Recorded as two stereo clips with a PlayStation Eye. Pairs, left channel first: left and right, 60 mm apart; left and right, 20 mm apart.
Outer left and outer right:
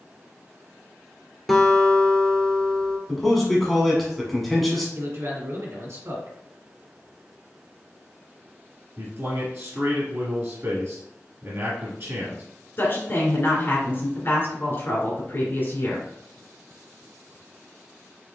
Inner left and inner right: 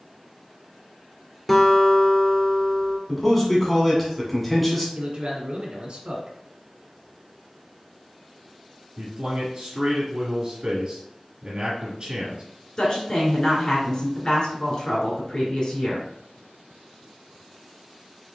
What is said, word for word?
Suppose we call it the contentious. He looked around the room and no one spoke. He flung it straight at Woodhull's face, an act of chance. Such a thing had not happened since the basketball trouble the previous year.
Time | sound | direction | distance
1.5 | a guitar | centre (ahead or behind) | 1.1 m
3.1 | a man speaking | 5° left (ahead or behind) | 1.5 m
5.0 | a man speaking | 50° right (ahead or behind) | 1.6 m
9.0 | a man speaking | 35° right (ahead or behind) | 2.0 m
12.8 | a woman speaking | 40° left (ahead or behind) | 2.5 m